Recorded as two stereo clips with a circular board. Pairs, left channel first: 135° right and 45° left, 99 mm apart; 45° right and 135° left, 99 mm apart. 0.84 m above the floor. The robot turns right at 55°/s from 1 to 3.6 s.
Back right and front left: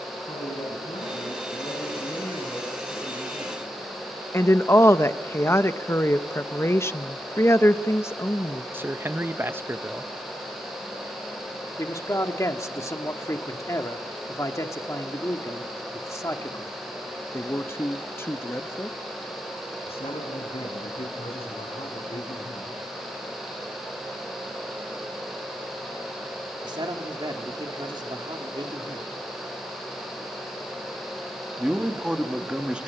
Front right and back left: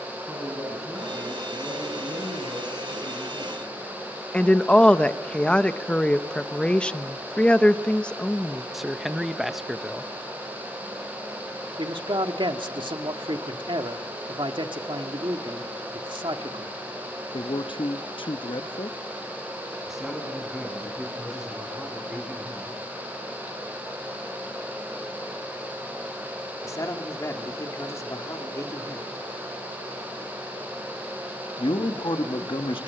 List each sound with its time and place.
0.1 s a woman speaking: 140° right, 8 m; by 3.7 s straight ahead, 8 m
4.3 s a woman speaking: 115° right, 0.8 m
8.7 s a man speaking: 50° left, 0.5 m
11.8 s a man speaking: 170° left, 1.6 m
17.3 s a man speaking: 70° right, 0.8 m
19.9 s a man speaking: 140° right, 7.5 m
26.6 s a man speaking: 10° left, 2.5 m
31.6 s a man speaking: 35° right, 1.8 m